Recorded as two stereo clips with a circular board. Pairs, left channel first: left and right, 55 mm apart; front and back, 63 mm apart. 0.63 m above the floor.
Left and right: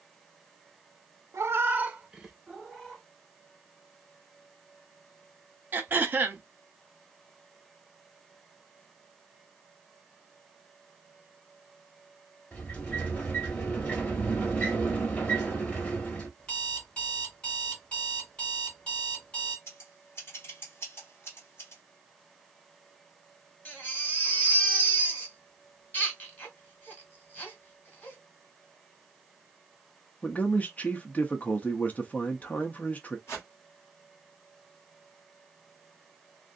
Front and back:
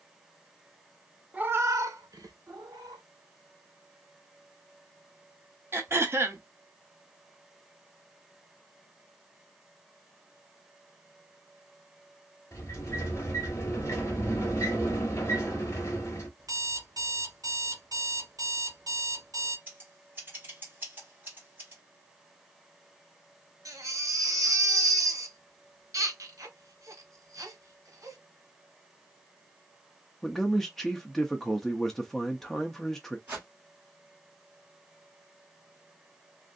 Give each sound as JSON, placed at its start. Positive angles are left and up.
{"t": 1.3, "sound": "a cat meowing", "azimuth_deg": -115, "distance_m": 0.5}
{"t": 5.7, "sound": "throat clearing", "azimuth_deg": -140, "distance_m": 0.7}
{"t": 12.5, "sound": "a sliding door", "azimuth_deg": 35, "distance_m": 1.2}
{"t": 16.4, "sound": "an alarm clock", "azimuth_deg": 160, "distance_m": 1.2}
{"t": 19.7, "sound": "scissors", "azimuth_deg": 125, "distance_m": 1.4}
{"t": 23.6, "sound": "a baby crying", "azimuth_deg": 145, "distance_m": 1.3}
{"t": 30.2, "sound": "a man speaking", "azimuth_deg": 80, "distance_m": 0.5}
{"t": 33.3, "sound": "a whoosh", "azimuth_deg": 120, "distance_m": 1.8}